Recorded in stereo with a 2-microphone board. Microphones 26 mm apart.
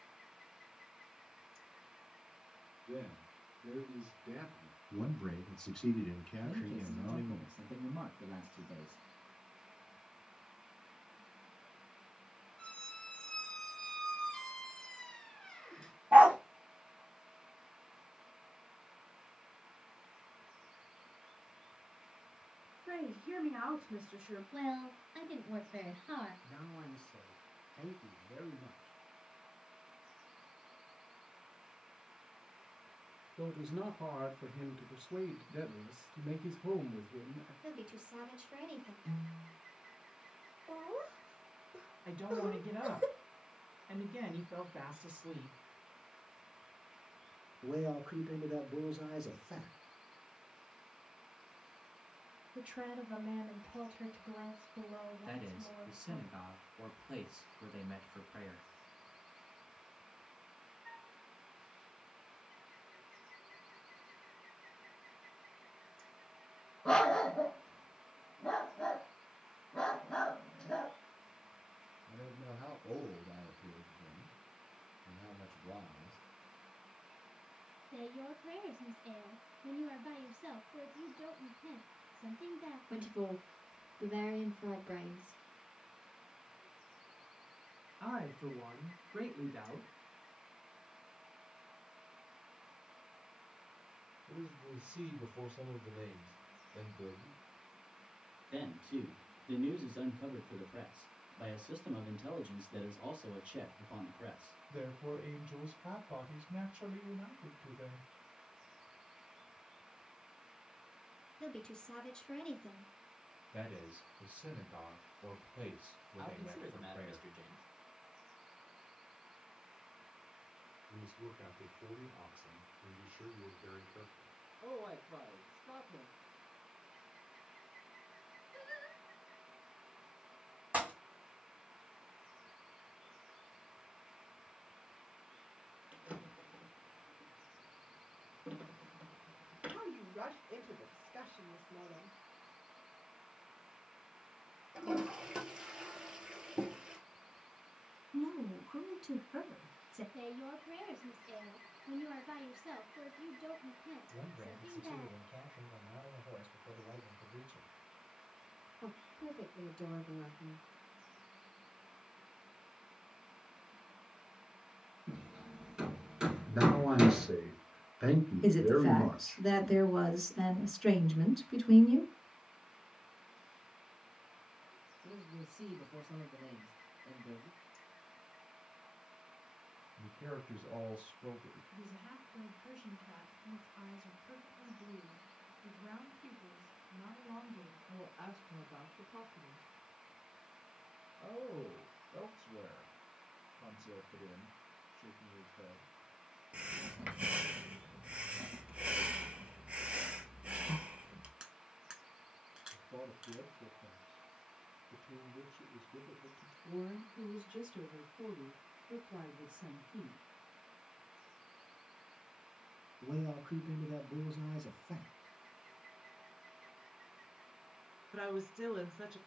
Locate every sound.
2.9 s a man speaking: 50° right (ahead or behind), 1.7 m; by 4.8 s 20° right (ahead or behind), 1.4 m
4.9 s a man speaking: 10° left (ahead or behind), 1.1 m
6.4 s a man speaking: 45° right (ahead or behind), 2.0 m
12.6 s a squeak: 25° left (ahead or behind), 1.4 m
16.1 s a dog barking: 70° right (ahead or behind), 1.8 m
22.9 s a woman speaking: 35° right (ahead or behind), 1.5 m
24.5 s a woman speaking: 35° right (ahead or behind), 1.6 m
26.4 s a man speaking: 30° left (ahead or behind), 1.3 m
33.4 s a man speaking: 25° right (ahead or behind), 1.6 m
37.6 s a woman speaking: 45° right (ahead or behind), 2 m
39.0 s a piano: 15° left (ahead or behind), 0.5 m
40.7 s laughter: 55° right (ahead or behind), 2.5 m
42.0 s a woman speaking: 50° right (ahead or behind), 2.5 m
47.6 s a man speaking: 30° right (ahead or behind), 1.4 m
52.5 s a woman speaking: 50° right (ahead or behind), 2.5 m
55.2 s a man speaking: 20° right (ahead or behind), 1.3 m
60.8 s a flute: 20° left (ahead or behind), 1.3 m
66.8 s a dog barking: 25° left (ahead or behind), 0.6 m
72.1 s a man speaking: 15° left (ahead or behind), 1.9 m
77.9 s a woman speaking: 45° right (ahead or behind), 2 m
82.9 s a woman speaking: 50° right (ahead or behind), 1.9 m
88.0 s a man speaking: 20° right (ahead or behind), 1.2 m
94.3 s a man speaking: 55° right (ahead or behind), 2.5 m
98.5 s a man speaking: 45° right (ahead or behind), 2 m
104.7 s a man speaking: 55° right (ahead or behind), 2.5 m
111.4 s a woman speaking: 25° left (ahead or behind), 1.5 m
113.5 s a man speaking: 60° right (ahead or behind), 2.5 m
116.2 s a man speaking: 40° right (ahead or behind), 1.9 m
120.9 s a man speaking: 55° right (ahead or behind), 2 m
124.6 s a man speaking: 25° right (ahead or behind), 1.2 m
128.5 s singing: 20° left (ahead or behind), 1.1 m
130.7 s a pop: 65° right (ahead or behind), 1.6 m
135.9 s a drawer: 65° right (ahead or behind), 1.7 m
139.7 s a woman speaking: 60° right (ahead or behind), 2 m
144.8 s a toilet flushing: 35° right (ahead or behind), 0.9 m
148.1 s a woman speaking: 10° right (ahead or behind), 1.2 m
150.1 s a woman speaking: 20° right (ahead or behind), 1.3 m
154.1 s a man speaking: 50° right (ahead or behind), 2.5 m
158.8 s a woman speaking: 20° left (ahead or behind), 1.2 m
165.1 s hammering: 30° right (ahead or behind), 1.9 m
166.5 s a man speaking: 15° right (ahead or behind), 1.4 m
168.4 s a woman speaking: centre (ahead or behind), 1.2 m
175.0 s a man speaking: 5° right (ahead or behind), 1.1 m
180.0 s a man speaking: 50° right (ahead or behind), 2.5 m
181.7 s a woman speaking: 15° right (ahead or behind), 1.7 m
187.9 s a woman speaking: 20° right (ahead or behind), 1.3 m
191.2 s a man speaking: 20° right (ahead or behind), 1.9 m
196.5 s breathing: 60° right (ahead or behind), 0.7 m
201.4 s cutlery clinking: 30° right (ahead or behind), 0.7 m
202.7 s a man speaking: 5° right (ahead or behind), 1.5 m
206.6 s a woman speaking: 40° right (ahead or behind), 2 m
213.0 s a man speaking: centre (ahead or behind), 1.0 m
218.1 s a woman speaking: 25° right (ahead or behind), 1.3 m